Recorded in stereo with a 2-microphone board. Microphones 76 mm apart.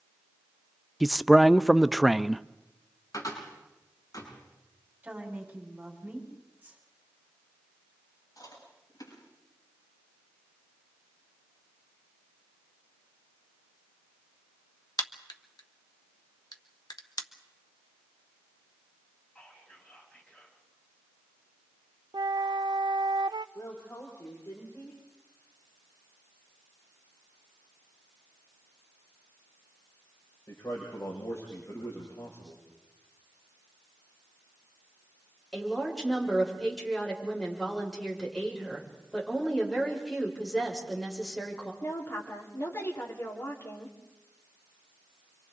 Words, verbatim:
He sprang from the train. Shall I make you love me? Will told you, didn't he? They tried to put on more speed, but it was impossible. A large number of patriotic women volunteered to aid her, but only a very few possessed the necessary qualities. No, Papa. Nobody thought of your walking.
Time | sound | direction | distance
1.0 | a man speaking | centre (ahead or behind) | 0.5 m
3.1 | a cupboard door | 55° left (ahead or behind) | 8 m
5.0 | a woman speaking | 20° right (ahead or behind) | 7 m
8.4 | chewing | 60° left (ahead or behind) | 8.5 m
15.0 | a crack | 60° left (ahead or behind) | 1.2 m
19.4 | whispering | 15° left (ahead or behind) | 8.5 m
22.1 | a flute | 75° right (ahead or behind) | 0.5 m
23.6 | a woman speaking | 45° left (ahead or behind) | 5.5 m
30.5 | a man speaking | 45° left (ahead or behind) | 6 m
35.5 | a woman speaking | 5° left (ahead or behind) | 6.5 m
41.8 | a woman speaking | 35° left (ahead or behind) | 4.5 m